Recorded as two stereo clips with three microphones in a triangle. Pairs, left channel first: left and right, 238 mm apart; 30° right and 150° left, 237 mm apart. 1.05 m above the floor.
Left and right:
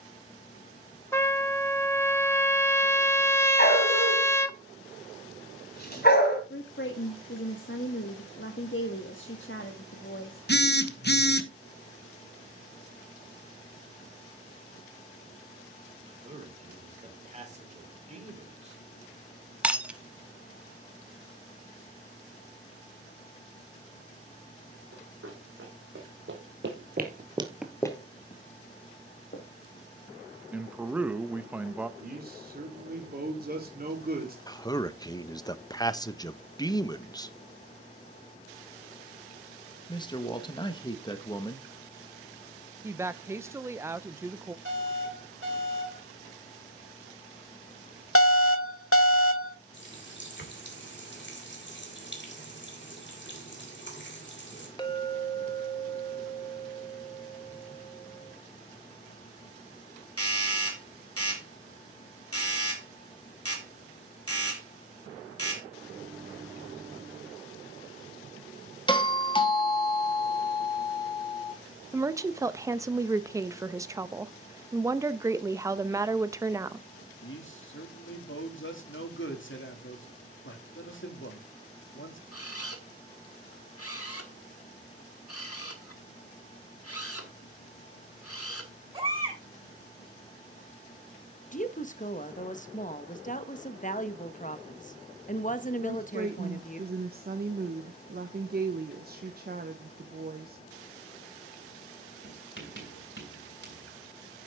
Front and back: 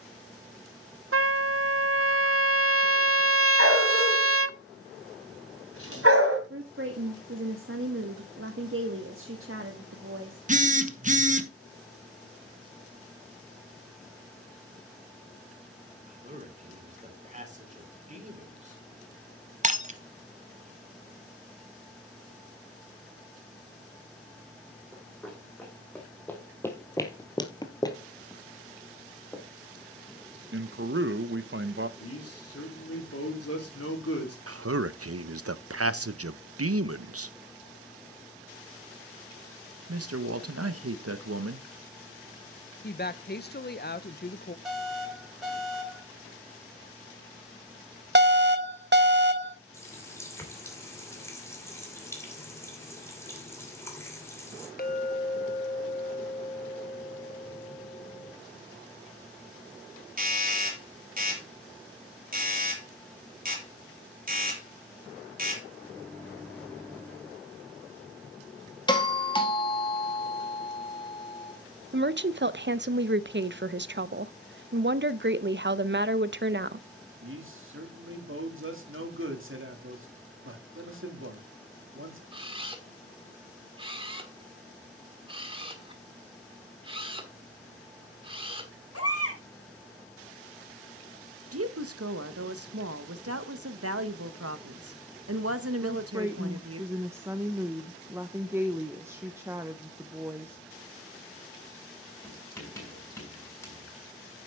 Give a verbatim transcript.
Ruth Brayton was in a sunny mood, laughing gaily as she chatted with the boys. The passage of beavers. In Peru, we find Bob. He certainly bodes us no good. Hurricane is the passage of demons. Mister Walton, I hate that woman. He backed hastily out into the court. The merchant felt handsomely repaid for his trouble, and wondered greatly how the matter would turn out. He certainly bodes us no good, said Athos. But let us embark. Once... Guipuscoa, though small, was doubtless of valuable province, and was in a military Brayton point of view. was in a sunny mood, laughing gaily as she chatted with the boys.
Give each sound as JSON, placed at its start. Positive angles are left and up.
{"t": 1.1, "sound": "a trumpet", "azimuth_deg": 165, "distance_m": 0.5}
{"t": 3.6, "sound": "a dog barking", "azimuth_deg": 135, "distance_m": 2.0}
{"t": 6.5, "sound": "a woman speaking", "azimuth_deg": 125, "distance_m": 1.2}
{"t": 10.5, "sound": "a phone buzzing", "azimuth_deg": 110, "distance_m": 0.9}
{"t": 16.1, "sound": "a man speaking", "azimuth_deg": -150, "distance_m": 3.0}
{"t": 19.6, "sound": "breaking glass", "azimuth_deg": -170, "distance_m": 1.1}
{"t": 24.9, "sound": "running footsteps", "azimuth_deg": -115, "distance_m": 4.0}
{"t": 30.5, "sound": "a man speaking", "azimuth_deg": -175, "distance_m": 0.7}
{"t": 32.0, "sound": "a man speaking", "azimuth_deg": -40, "distance_m": 3.0}
{"t": 34.5, "sound": "a man speaking", "azimuth_deg": 160, "distance_m": 0.6}
{"t": 39.9, "sound": "a man speaking", "azimuth_deg": 160, "distance_m": 0.8}
{"t": 42.8, "sound": "a woman speaking", "azimuth_deg": -15, "distance_m": 0.7}
{"t": 44.6, "sound": "an alarm", "azimuth_deg": -120, "distance_m": 5.0}
{"t": 48.1, "sound": "an alarm", "azimuth_deg": 110, "distance_m": 0.8}
{"t": 49.7, "sound": "a running tap", "azimuth_deg": 50, "distance_m": 2.5}
{"t": 54.8, "sound": "a clink", "azimuth_deg": 20, "distance_m": 1.0}
{"t": 60.2, "sound": "a doorbell", "azimuth_deg": 100, "distance_m": 3.0}
{"t": 65.8, "sound": "a microwave", "azimuth_deg": -115, "distance_m": 1.9}
{"t": 68.9, "sound": "a doorbell", "azimuth_deg": 30, "distance_m": 1.7}
{"t": 71.9, "sound": "a woman speaking", "azimuth_deg": -165, "distance_m": 0.6}
{"t": 77.2, "sound": "a man speaking", "azimuth_deg": 120, "distance_m": 2.0}
{"t": 82.3, "sound": "a camera shutter", "azimuth_deg": 85, "distance_m": 1.4}
{"t": 88.9, "sound": "a baby crying", "azimuth_deg": -20, "distance_m": 5.5}
{"t": 91.5, "sound": "a woman speaking", "azimuth_deg": 145, "distance_m": 0.9}
{"t": 95.8, "sound": "a woman speaking", "azimuth_deg": -130, "distance_m": 0.8}
{"t": 102.2, "sound": "writing", "azimuth_deg": 50, "distance_m": 5.0}